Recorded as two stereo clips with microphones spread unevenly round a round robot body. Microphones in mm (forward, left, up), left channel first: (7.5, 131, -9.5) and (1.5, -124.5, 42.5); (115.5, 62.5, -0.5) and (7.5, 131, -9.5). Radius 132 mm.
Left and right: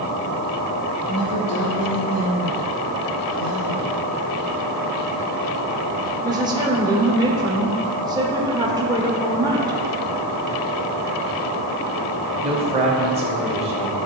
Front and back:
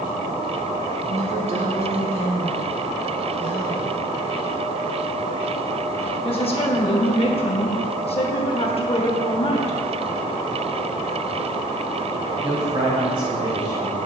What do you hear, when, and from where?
1.1 s a woman speaking: 115° left, 2.5 m
6.2 s a woman speaking: 10° right, 1.1 m
12.4 s a man speaking: 165° right, 1.6 m